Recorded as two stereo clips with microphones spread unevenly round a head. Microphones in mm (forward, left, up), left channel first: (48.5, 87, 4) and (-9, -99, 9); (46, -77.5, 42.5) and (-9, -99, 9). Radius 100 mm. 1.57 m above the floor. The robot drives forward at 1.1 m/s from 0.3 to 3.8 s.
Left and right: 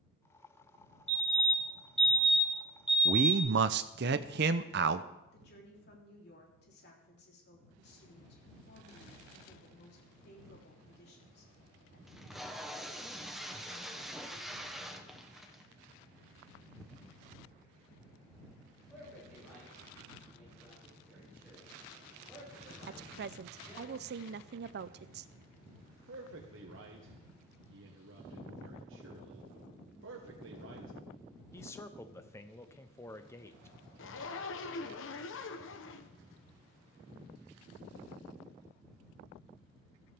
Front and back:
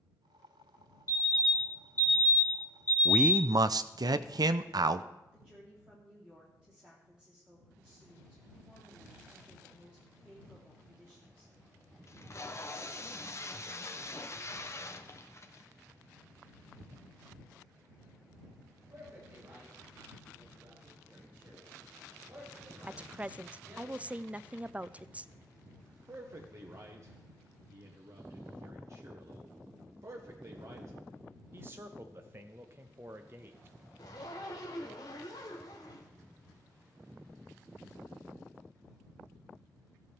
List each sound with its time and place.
1.1 s a fire alarm: 10° right, 4.5 m; by 3.5 s 30° right, 2 m
3.0 s a man speaking: 45° right, 0.6 m; by 5.1 s 140° right, 0.7 m
5.3 s a woman speaking: 115° left, 3.5 m
12.1 s tape being pulled: 20° right, 1.2 m
18.9 s a man speaking: 155° left, 8.5 m
22.9 s a woman speaking: 75° right, 0.5 m
26.1 s a man speaking: 135° right, 1.4 m
31.5 s a man speaking: 150° left, 0.7 m
34.0 s a zipper: 50° left, 1.0 m